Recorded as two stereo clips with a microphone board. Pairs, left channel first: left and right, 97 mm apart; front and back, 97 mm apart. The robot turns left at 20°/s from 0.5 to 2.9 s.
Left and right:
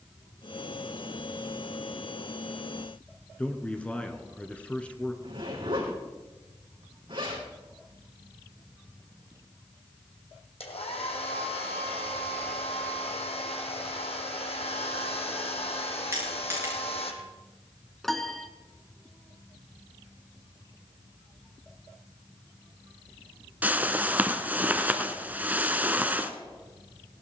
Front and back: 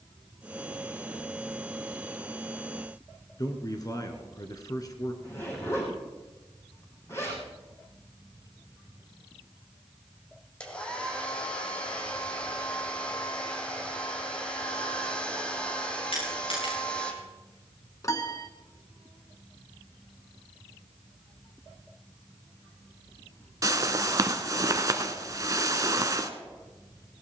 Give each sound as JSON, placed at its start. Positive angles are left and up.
{"t": 3.4, "sound": "a man speaking", "azimuth_deg": 20, "distance_m": 1.6}
{"t": 5.2, "sound": "a zipper", "azimuth_deg": -60, "distance_m": 5.0}
{"t": 10.6, "sound": "a hair dryer", "azimuth_deg": 80, "distance_m": 2.0}
{"t": 16.1, "sound": "crushing", "azimuth_deg": -25, "distance_m": 8.0}
{"t": 18.0, "sound": "a piano", "azimuth_deg": 5, "distance_m": 0.9}
{"t": 23.6, "sound": "a whoosh", "azimuth_deg": -155, "distance_m": 0.9}